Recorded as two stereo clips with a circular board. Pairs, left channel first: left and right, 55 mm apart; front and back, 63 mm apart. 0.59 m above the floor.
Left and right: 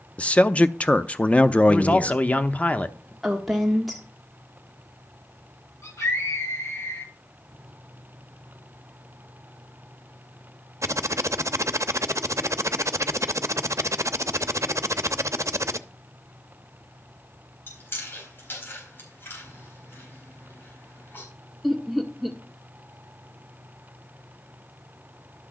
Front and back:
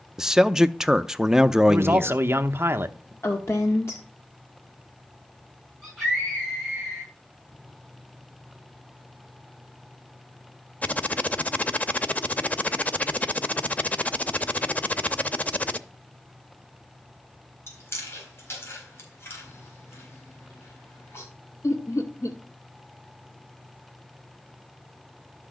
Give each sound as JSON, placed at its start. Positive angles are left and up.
{"t": 0.2, "sound": "a man speaking", "azimuth_deg": 105, "distance_m": 0.6}
{"t": 1.7, "sound": "a man speaking", "azimuth_deg": 145, "distance_m": 0.9}
{"t": 3.2, "sound": "a woman speaking", "azimuth_deg": 0, "distance_m": 1.2}
{"t": 5.8, "sound": "a scream", "azimuth_deg": 80, "distance_m": 6.0}
{"t": 10.8, "sound": "typing on a keyboard", "azimuth_deg": -65, "distance_m": 0.6}
{"t": 17.7, "sound": "chewing", "azimuth_deg": 45, "distance_m": 4.0}
{"t": 21.6, "sound": "laughter", "azimuth_deg": 0, "distance_m": 1.4}